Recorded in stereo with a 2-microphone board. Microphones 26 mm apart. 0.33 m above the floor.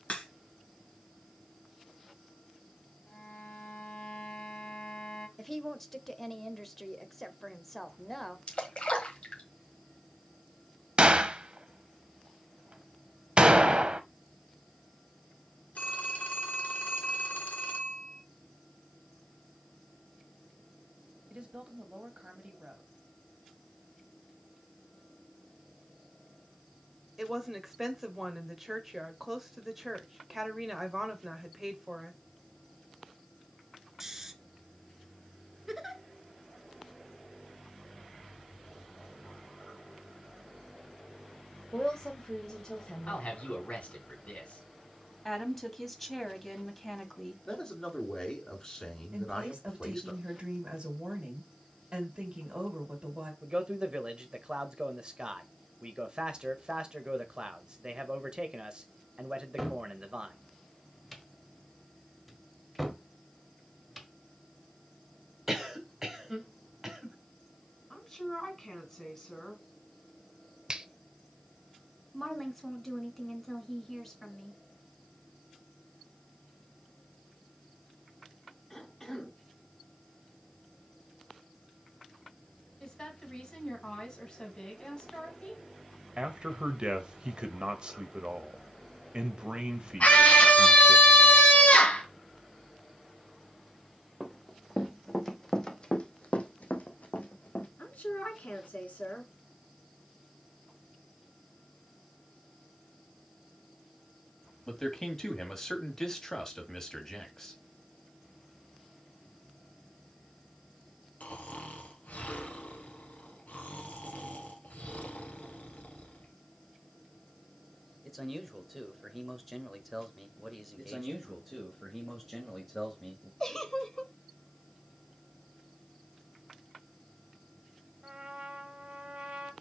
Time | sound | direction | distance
0.1 | a crack | 55° left (ahead or behind) | 2.5 m
3.1 | a violin | 55° left (ahead or behind) | 1.4 m
5.4 | a woman speaking | 10° left (ahead or behind) | 0.9 m
8.5 | a splash | 50° left (ahead or behind) | 1.8 m
11.0 | a gunshot | 45° right (ahead or behind) | 0.6 m
15.8 | a phone ringing | 80° left | 3 m
21.3 | a woman speaking | 45° right (ahead or behind) | 1.9 m
27.2 | a woman speaking | 5° right (ahead or behind) | 1.3 m
34.0 | snoring | 15° right (ahead or behind) | 0.9 m
35.7 | a giggle | 5° right (ahead or behind) | 1.0 m
41.7 | a woman speaking | 25° left (ahead or behind) | 1.3 m
43.1 | a man speaking | 60° left (ahead or behind) | 3 m
45.2 | a woman speaking | 10° left (ahead or behind) | 1.8 m
47.5 | a man speaking | 20° left (ahead or behind) | 2.5 m
49.1 | a woman speaking | 35° right (ahead or behind) | 2 m
53.4 | a man speaking | 35° right (ahead or behind) | 1.1 m
59.6 | a cupboard door | centre (ahead or behind) | 1.2 m
65.5 | a cough | 15° right (ahead or behind) | 2 m
67.9 | a woman speaking | 15° left (ahead or behind) | 3 m
70.7 | a finger snap | 30° right (ahead or behind) | 0.8 m
72.1 | a woman speaking | 10° left (ahead or behind) | 3 m
78.7 | a cough | 20° left (ahead or behind) | 2.5 m
82.8 | a woman speaking | 30° left (ahead or behind) | 3 m
86.2 | a man speaking | 40° right (ahead or behind) | 1.2 m
90.0 | a scream | 65° left (ahead or behind) | 2 m
94.2 | running footsteps | 10° right (ahead or behind) | 1.6 m
97.8 | a woman speaking | 75° left (ahead or behind) | 3 m
104.7 | a man speaking | 20° left (ahead or behind) | 2.5 m
111.2 | snoring | 80° left | 1.9 m
118.0 | a man speaking | 5° left (ahead or behind) | 1.1 m
120.8 | a man speaking | 5° left (ahead or behind) | 1.5 m
123.4 | a giggle | 20° left (ahead or behind) | 1.0 m
128.0 | a trumpet | 45° right (ahead or behind) | 1.2 m